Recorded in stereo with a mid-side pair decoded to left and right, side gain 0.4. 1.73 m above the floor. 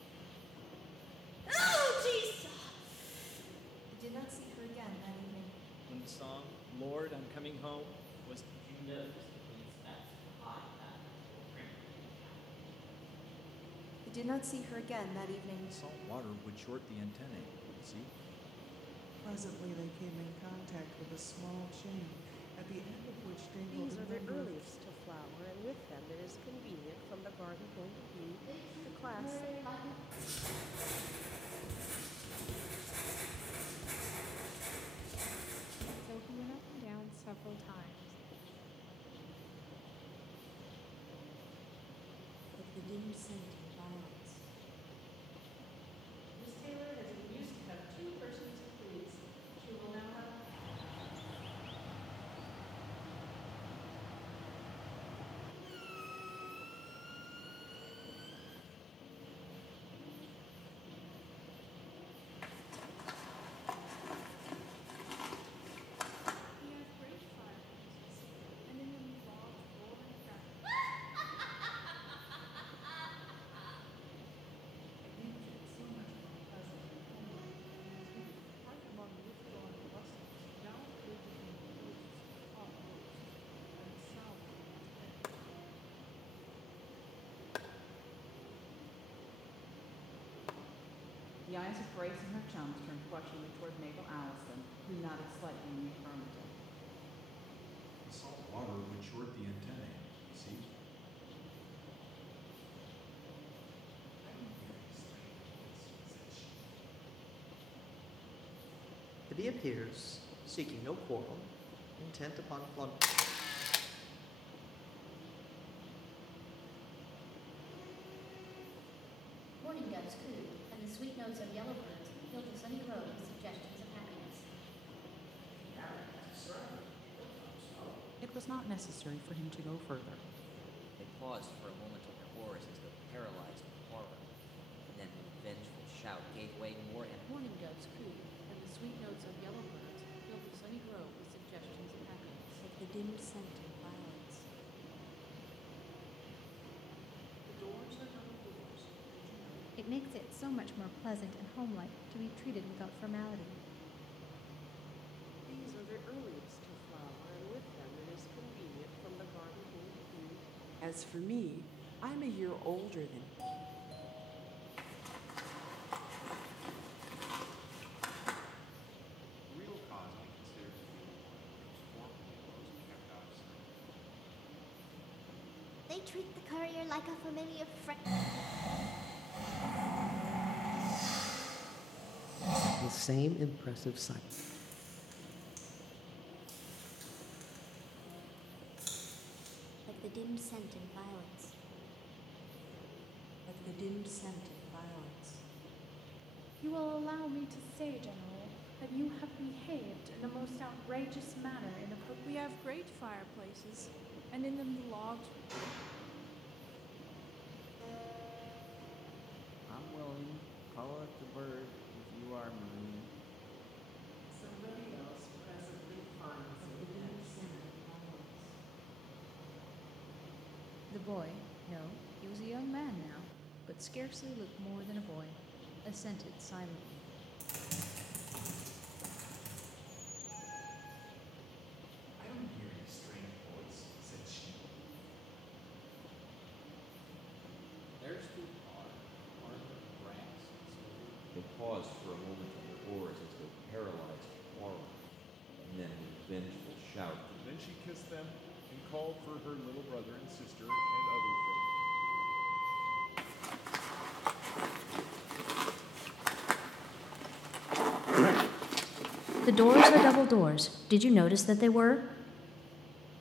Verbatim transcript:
Oh, jeez! I did not see her again that evening. When the song, Lord, I'm Coming Home, was... I did not see her again that evening. Salt water would short the antennae, see? Presently they came in contact with a small chain, at the end of which they These are the earliest to flower, and with them it is convenient from the garden point of view to class. So he went up and down several times. But the dim scent of violets. Miss Taylor has been used to have two persons to please. She will now have... The eyes of Grace and her chums turned questioningly toward Mabel Allison, who nodded slightly in the affirmative. The salt water would short the antennae, you see? The bee appears, seeking no quarrel, intent upon plunder. Morning doves coo, and the sweet notes of yellow birds filled the sunny road with suggestions of happiness. It was not necessary for him to go further. They paused for a moment on their oars as though paralyzed with horror, and then the vengeful shout gave way more and morning doves coo, and the sweet notes of yellow birds filled the sunny grove with suggestions of happiness. Like the dim scent of violets. The doors are double doors. It makes it so much more pleasant and homelike to be treated without formality. These are the earliest to flower, and with them it is convenient from the garden point of view. As for me, I'm a year older than the real cause we consider to be the one which formerly kept out of sight. They treat the courier like a familiar friend. The same impressive sight. Like the dim scent of violets. Like the dim scent of violets. You will allow me to say, General, that you have behaved in the most outrageous manner in the pro- We have great fireplaces, and in them the logs. I'm willing. Call it the bird if you are Marie. Somebody else presently finds it in the center of violence. The boy, no, he was a young man now, but scarcely looked more than a boy, assented silently. I don't hear any strange voice, said she. There's two cars, armor, brass, and silver. They paused for a moment on their oars as though paralyzed with horror, and then with a vengeful shout. Then she kissed them and called for her little brother and sister and other folk. The doors are double doors. Did you notice that they were?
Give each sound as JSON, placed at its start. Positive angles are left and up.
{"t": 1.4, "sound": "a shout", "azimuth_deg": -5, "distance_m": 1.0}
{"t": 3.9, "sound": "a woman speaking", "azimuth_deg": -50, "distance_m": 1.7}
{"t": 5.9, "sound": "a man speaking", "azimuth_deg": 15, "distance_m": 1.0}
{"t": 8.5, "sound": "a man speaking", "azimuth_deg": -35, "distance_m": 6.5}
{"t": 14.1, "sound": "a woman speaking", "azimuth_deg": 20, "distance_m": 1.3}
{"t": 15.7, "sound": "a man speaking", "azimuth_deg": 30, "distance_m": 0.8}
{"t": 19.2, "sound": "a woman speaking", "azimuth_deg": -45, "distance_m": 1.5}
{"t": 23.7, "sound": "a woman speaking", "azimuth_deg": 5, "distance_m": 0.6}
{"t": 28.5, "sound": "a woman speaking", "azimuth_deg": -40, "distance_m": 3.5}
{"t": 30.1, "sound": "writing", "azimuth_deg": -35, "distance_m": 4.5}
{"t": 36.0, "sound": "a woman speaking", "azimuth_deg": 50, "distance_m": 0.8}
{"t": 42.6, "sound": "a woman speaking", "azimuth_deg": -45, "distance_m": 2.5}
{"t": 46.4, "sound": "a woman speaking", "azimuth_deg": -50, "distance_m": 6.5}
{"t": 50.4, "sound": "a bird", "azimuth_deg": 25, "distance_m": 0.5}
{"t": 55.6, "sound": "a squeak", "azimuth_deg": -5, "distance_m": 2.0}
{"t": 62.4, "sound": "a zipper", "azimuth_deg": 25, "distance_m": 1.2}
{"t": 66.6, "sound": "a woman speaking", "azimuth_deg": -60, "distance_m": 1.4}
{"t": 70.6, "sound": "a giggle", "azimuth_deg": -70, "distance_m": 1.8}
{"t": 75.0, "sound": "a woman speaking", "azimuth_deg": -65, "distance_m": 3.5}
{"t": 78.6, "sound": "a woman speaking", "azimuth_deg": -60, "distance_m": 1.7}
{"t": 85.2, "sound": "chopping", "azimuth_deg": 60, "distance_m": 0.7}
{"t": 91.5, "sound": "a woman speaking", "azimuth_deg": -5, "distance_m": 1.4}
{"t": 98.0, "sound": "a man speaking", "azimuth_deg": -25, "distance_m": 4.5}
{"t": 104.2, "sound": "a man speaking", "azimuth_deg": -45, "distance_m": 7.0}
{"t": 109.3, "sound": "a man speaking", "azimuth_deg": 10, "distance_m": 1.5}
{"t": 113.0, "sound": "a camera shutter", "azimuth_deg": 55, "distance_m": 0.6}
{"t": 119.6, "sound": "a woman speaking", "azimuth_deg": -25, "distance_m": 4.5}
{"t": 125.5, "sound": "a man speaking", "azimuth_deg": -50, "distance_m": 5.5}
{"t": 128.2, "sound": "a woman speaking", "azimuth_deg": -15, "distance_m": 1.0}
{"t": 131.0, "sound": "a man speaking", "azimuth_deg": -5, "distance_m": 1.5}
{"t": 137.3, "sound": "a woman speaking", "azimuth_deg": -65, "distance_m": 0.9}
{"t": 142.6, "sound": "a woman speaking", "azimuth_deg": 15, "distance_m": 0.9}
{"t": 147.5, "sound": "a woman speaking", "azimuth_deg": -50, "distance_m": 4.0}
{"t": 149.8, "sound": "a woman speaking", "azimuth_deg": 45, "distance_m": 0.7}
{"t": 155.5, "sound": "a woman speaking", "azimuth_deg": 40, "distance_m": 1.1}
{"t": 160.8, "sound": "a woman speaking", "azimuth_deg": -65, "distance_m": 0.6}
{"t": 163.4, "sound": "a doorbell", "azimuth_deg": -40, "distance_m": 4.0}
{"t": 164.8, "sound": "a zipper", "azimuth_deg": -5, "distance_m": 1.4}
{"t": 169.5, "sound": "a man speaking", "azimuth_deg": -20, "distance_m": 2.5}
{"t": 175.9, "sound": "a woman speaking", "azimuth_deg": -5, "distance_m": 0.9}
{"t": 178.1, "sound": "snoring", "azimuth_deg": -60, "distance_m": 3.5}
{"t": 182.8, "sound": "a man speaking", "azimuth_deg": 40, "distance_m": 0.6}
{"t": 184.3, "sound": "frying", "azimuth_deg": -45, "distance_m": 3.5}
{"t": 189.9, "sound": "a woman speaking", "azimuth_deg": -50, "distance_m": 0.8}
{"t": 193.5, "sound": "a woman speaking", "azimuth_deg": -30, "distance_m": 2.5}
{"t": 196.6, "sound": "a woman speaking", "azimuth_deg": -40, "distance_m": 1.3}
{"t": 202.2, "sound": "a woman speaking", "azimuth_deg": -40, "distance_m": 0.5}
{"t": 205.5, "sound": "a gunshot", "azimuth_deg": -35, "distance_m": 6.0}
{"t": 207.8, "sound": "a guitar", "azimuth_deg": -30, "distance_m": 4.0}
{"t": 209.7, "sound": "a man speaking", "azimuth_deg": 25, "distance_m": 0.8}
{"t": 214.3, "sound": "a woman speaking", "azimuth_deg": -45, "distance_m": 4.5}
{"t": 216.6, "sound": "a woman speaking", "azimuth_deg": -55, "distance_m": 1.3}
{"t": 220.9, "sound": "a woman speaking", "azimuth_deg": -15, "distance_m": 0.8}
{"t": 227.4, "sound": "typing on a keyboard", "azimuth_deg": -65, "distance_m": 2.0}
{"t": 229.8, "sound": "a squeak", "azimuth_deg": -55, "distance_m": 3.5}
{"t": 232.2, "sound": "a man speaking", "azimuth_deg": -50, "distance_m": 6.5}
{"t": 238.0, "sound": "a man speaking", "azimuth_deg": -35, "distance_m": 4.5}
{"t": 241.3, "sound": "a man speaking", "azimuth_deg": -50, "distance_m": 1.0}
{"t": 247.4, "sound": "a man speaking", "azimuth_deg": 15, "distance_m": 1.1}
{"t": 250.7, "sound": "a trumpet", "azimuth_deg": -30, "distance_m": 4.5}
{"t": 253.2, "sound": "a zipper", "azimuth_deg": -20, "distance_m": 0.6}
{"t": 259.5, "sound": "a woman speaking", "azimuth_deg": 30, "distance_m": 0.7}